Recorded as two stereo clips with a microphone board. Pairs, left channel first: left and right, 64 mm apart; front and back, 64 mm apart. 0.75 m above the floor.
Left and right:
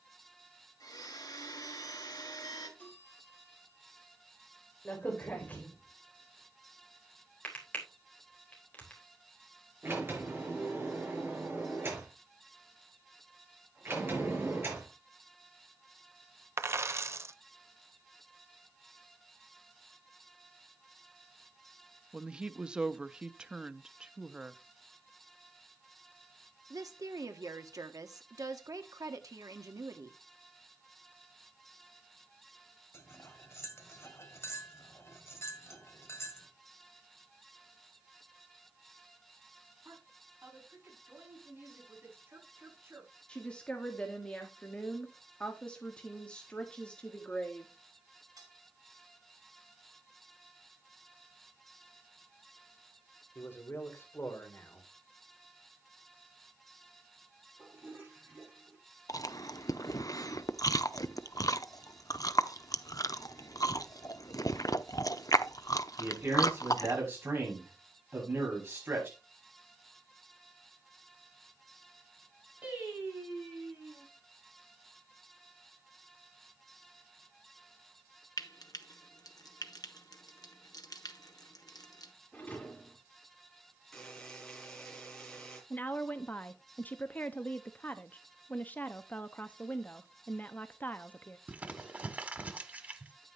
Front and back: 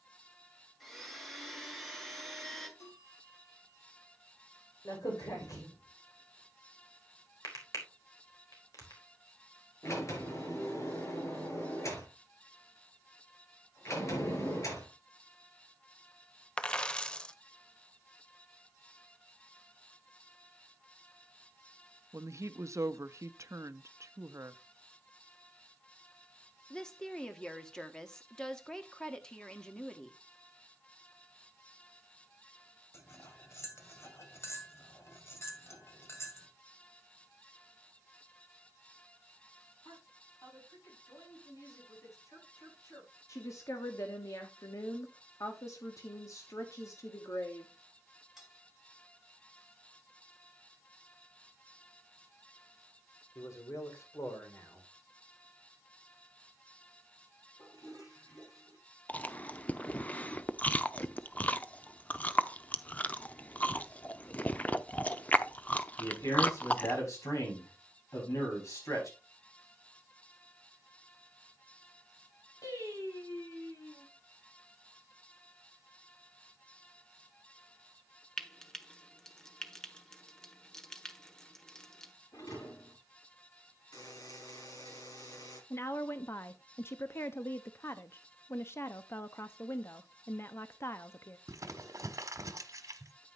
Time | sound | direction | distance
0.8 | a blender | 85° left | 2 m
2.8 | a bell | 25° left | 6 m
4.8 | a crack | 25° left | 3.5 m
9.8 | a sliding door | 40° right | 5 m
16.6 | a dropped coin | 70° right | 0.6 m
22.1 | a woman speaking | 165° right | 0.7 m
26.7 | a woman speaking | 80° right | 1.2 m
32.9 | cutlery clinking | 45° left | 2 m
39.9 | a woman speaking | 40° right | 5.5 m
43.3 | a woman speaking | 20° left | 1.3 m
48.4 | cutlery clinking | 95° right | 3 m
53.4 | a man speaking | 40° left | 3 m
57.6 | a toilet flushing | 25° right | 8 m
59.1 | chewing | 65° left | 0.6 m
66.0 | a man speaking | 40° right | 5 m
72.6 | singing | 25° right | 7 m
78.4 | frying | 80° left | 1.1 m
82.3 | a thud | 20° left | 6.5 m
83.9 | a buzzer | 5° left | 6.5 m
85.7 | a woman speaking | 35° left | 0.6 m
91.5 | crumpling | 150° right | 1.1 m